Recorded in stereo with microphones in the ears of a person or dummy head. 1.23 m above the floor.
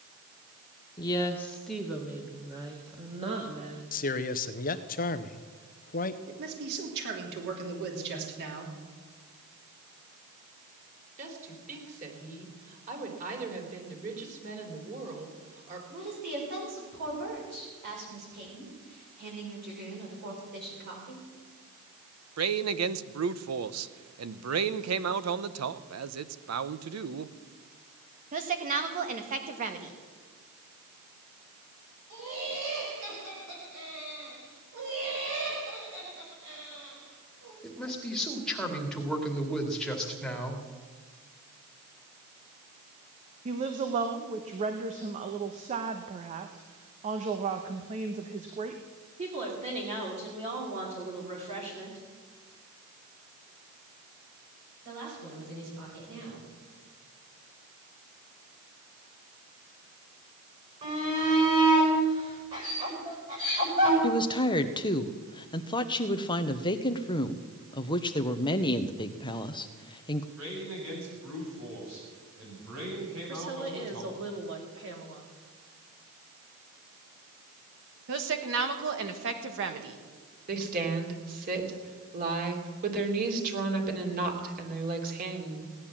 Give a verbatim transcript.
Yes, Steve may be nice and not mad. Serious and yet charming. Quite. Just to think, said he, I would either have been the richest man in the world or What is the offense of poor Birch? Asked Miss Peyton, handing the dragoon a fourth dish of coffee. Brain against brute force, and brain came out on the top, as it's bound to do. Most economical and effective remedy. It must be so charming to work in the woods just now. He lives alone, which renders him a little sad, perhaps. Enjolras complains of his great... People are thinning out, and we all want a little refreshment. The last one was in his pocket now. He was tired, too, and thought she would find a vacant room, of which there were many in the big palace. In brain against brute force, and brain came Priscilla out on the is top. A little like Pamela. Most economical and effective remedy. They stand, sit, lie, with their knees drawn up in a knot and their legs hanging.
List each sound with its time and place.
1.0 s a woman speaking: 25° left (ahead or behind), 1.2 m; by 3.8 s 40° right (ahead or behind), 2 m
3.9 s a man speaking: 45° left (ahead or behind), 0.8 m
6.3 s a man speaking: 60° right (ahead or behind), 3 m
11.2 s a woman speaking: 45° right (ahead or behind), 4 m
15.9 s a woman speaking: 50° right (ahead or behind), 6 m
22.4 s a man speaking: 75° right (ahead or behind), 0.9 m
28.3 s a woman speaking: 35° right (ahead or behind), 1.8 m
32.1 s laughter: 70° right (ahead or behind), 6 m
37.6 s a man speaking: 10° left (ahead or behind), 2.5 m
43.5 s a woman speaking: 35° right (ahead or behind), 1.0 m
49.2 s a woman speaking: 30° right (ahead or behind), 2.5 m
54.9 s a woman speaking: 70° right (ahead or behind), 7.5 m
60.8 s a shout: 30° right (ahead or behind), 7.5 m
64.0 s a woman speaking: 30° left (ahead or behind), 0.9 m
70.4 s a man speaking: 70° right (ahead or behind), 7.5 m
73.3 s a woman speaking: 60° right (ahead or behind), 3 m
78.1 s a woman speaking: 55° right (ahead or behind), 1.7 m
80.5 s a woman speaking: 55° right (ahead or behind), 3 m